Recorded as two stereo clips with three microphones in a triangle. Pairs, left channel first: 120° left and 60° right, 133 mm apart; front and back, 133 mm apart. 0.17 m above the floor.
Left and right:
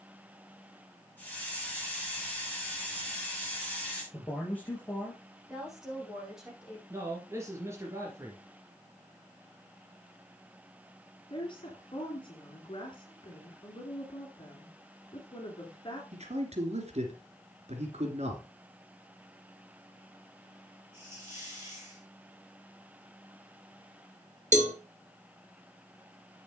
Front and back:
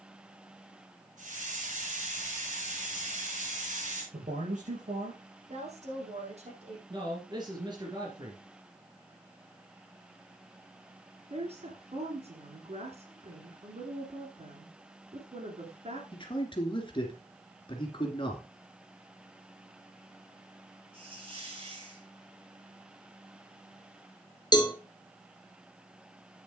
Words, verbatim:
The barn was too far? Belle Stillwater checked it. No, this is Mister Godfrey. There's that bondsman, grasping a little above them, with one of the fat... He tried to lift it, but he could not.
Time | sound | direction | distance
1.2 | a hiss | 165° right | 5.5 m
4.1 | a man speaking | 165° right | 4.5 m
5.5 | a woman speaking | 145° right | 6 m
6.9 | a man speaking | 130° right | 3 m
11.3 | a woman speaking | 165° left | 3 m
16.1 | a man speaking | 45° right | 2.5 m
20.9 | a hiss | 130° right | 8 m
24.5 | a cowbell | 55° right | 1.4 m